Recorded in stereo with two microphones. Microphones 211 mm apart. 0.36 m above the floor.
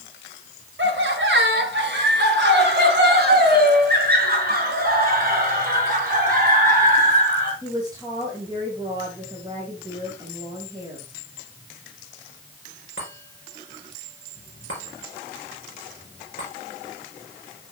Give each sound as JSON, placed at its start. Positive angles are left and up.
{"t": 0.8, "sound": "laughter", "side_deg": -65, "distance_m": 2.5}
{"t": 7.6, "sound": "a woman speaking", "side_deg": -20, "distance_m": 2.5}
{"t": 13.0, "sound": "a chime", "side_deg": -85, "distance_m": 5.0}